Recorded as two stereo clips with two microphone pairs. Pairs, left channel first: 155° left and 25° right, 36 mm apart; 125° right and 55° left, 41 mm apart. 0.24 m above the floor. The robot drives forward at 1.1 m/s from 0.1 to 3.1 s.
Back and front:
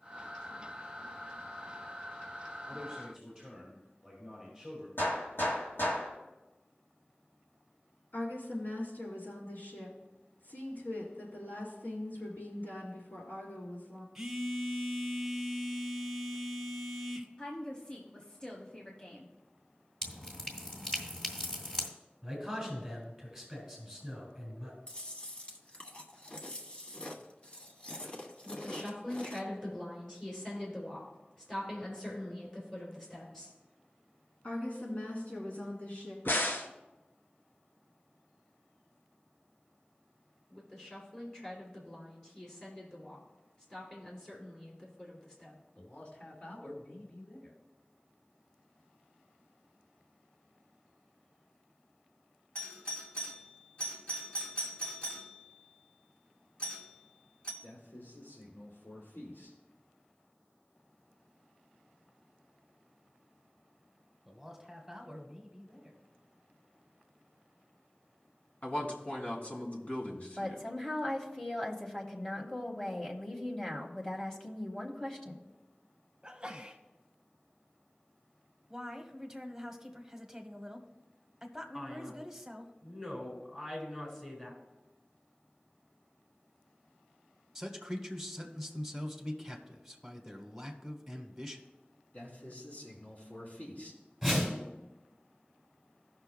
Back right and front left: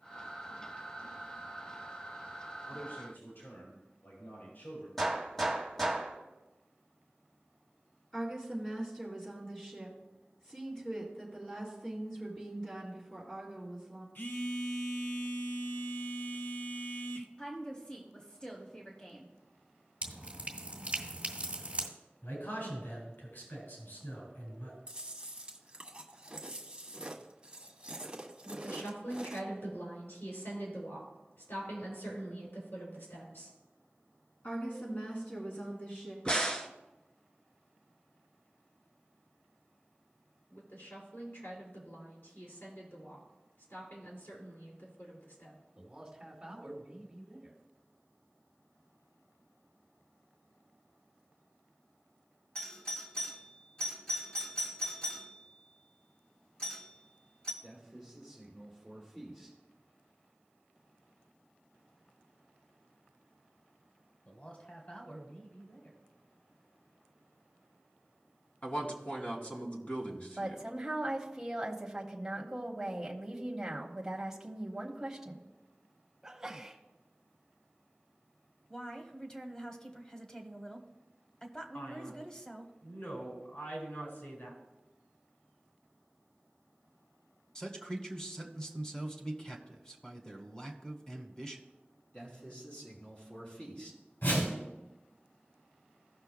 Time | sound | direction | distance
2.7 | a man speaking | 120° right | 4.5 m
5.0 | a gunshot | 150° left | 2.5 m
8.1 | a woman speaking | 160° left | 3.5 m
14.2 | a phone buzzing | 105° right | 0.9 m
17.4 | a woman speaking | 165° right | 1.2 m
20.0 | dripping | 90° left | 1.9 m
22.2 | a man speaking | 120° right | 4 m
24.9 | chewing | 110° left | 1.1 m
28.4 | a woman speaking | 130° right | 5 m
34.4 | a woman speaking | 160° right | 2.5 m
36.2 | a crack | 170° left | 1.0 m
40.5 | a woman speaking | 135° right | 3.5 m
45.8 | a man speaking | 135° left | 2 m
52.5 | a doorbell | 175° right | 1.9 m
57.6 | a man speaking | 155° left | 3.5 m
64.2 | a man speaking | 100° right | 1.2 m
68.6 | a man speaking | 170° right | 1.9 m
70.4 | a woman speaking | 115° left | 1.0 m
76.2 | a sneeze | 5° right | 1.2 m
78.7 | a woman speaking | 90° right | 1.0 m
81.7 | a man speaking | 125° right | 3 m
87.5 | a man speaking | 100° right | 1.1 m
92.1 | a man speaking | 175° right | 2.5 m
94.2 | a whoosh | 120° right | 4 m